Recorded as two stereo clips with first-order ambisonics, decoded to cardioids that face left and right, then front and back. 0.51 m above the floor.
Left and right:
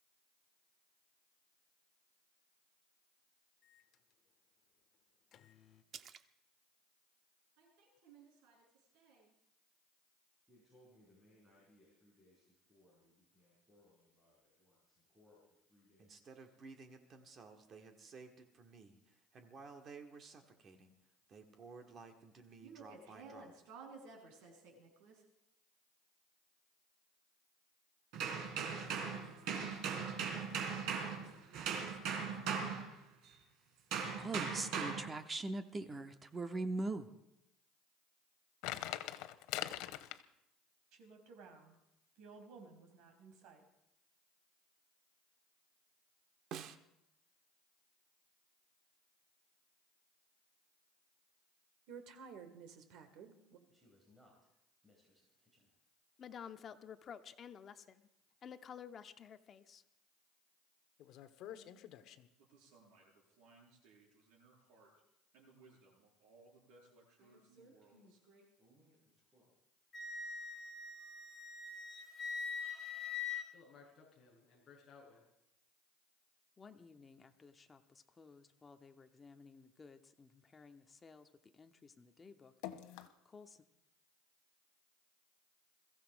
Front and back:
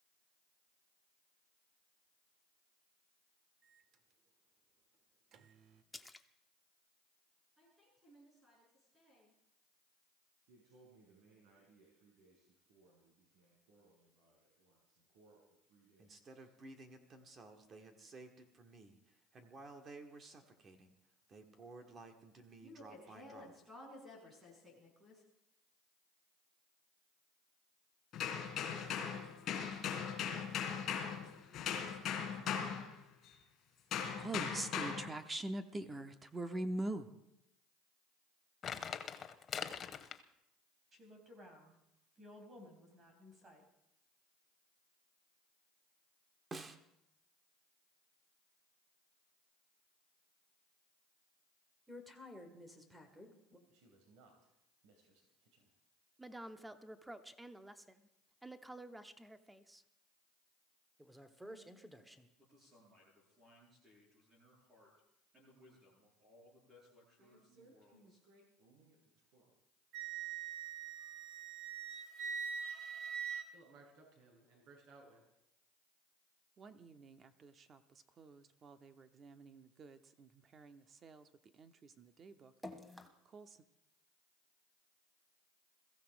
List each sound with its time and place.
3.6 s a microwave: 140° left, 0.9 m
5.9 s a splash: 85° right, 0.6 m
7.6 s a woman speaking: 100° right, 6.5 m
10.5 s a man speaking: 170° right, 5 m
16.0 s a man speaking: 130° right, 1.6 m
22.6 s a woman speaking: 100° right, 5.5 m
28.1 s hammering: 60° right, 3.5 m
34.2 s a woman speaking: 130° right, 0.7 m
38.6 s crumpling: 65° left, 0.9 m
40.9 s a woman speaking: 115° right, 4 m
46.5 s a snare drum: 115° right, 0.8 m
51.9 s a woman speaking: 95° right, 2 m
53.7 s a man speaking: 175° right, 3 m
56.2 s a woman speaking: 105° left, 0.7 m
61.0 s a man speaking: 100° left, 1.1 m
62.4 s a man speaking: 110° right, 10 m
67.2 s a woman speaking: 140° right, 9.5 m
68.6 s a man speaking: 170° right, 8.5 m
69.9 s a flute: 155° left, 2 m
73.5 s a man speaking: 160° left, 7 m
76.6 s a woman speaking: 150° left, 0.8 m
82.6 s dripping: 90° left, 1.1 m